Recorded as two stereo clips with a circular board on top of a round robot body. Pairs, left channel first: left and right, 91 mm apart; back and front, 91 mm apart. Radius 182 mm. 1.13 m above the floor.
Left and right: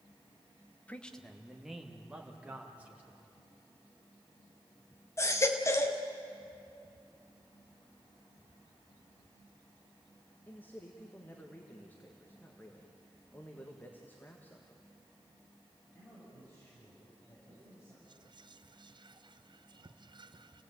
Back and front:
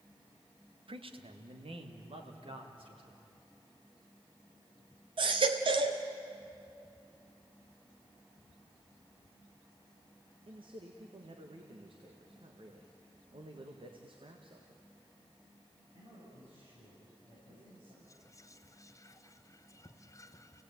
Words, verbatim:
Preach to them in the name and love of God, In the city, people never read the newspapers, not really. Only little bits and scraps of them. Now it is true that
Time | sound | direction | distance
0.9 | a man speaking | 15° left | 1.5 m
5.2 | a baby crying | 30° left | 0.8 m
10.5 | a man speaking | 20° left | 1.7 m
15.9 | a man speaking | 25° left | 7.5 m
18.0 | whispering | 125° right | 1.2 m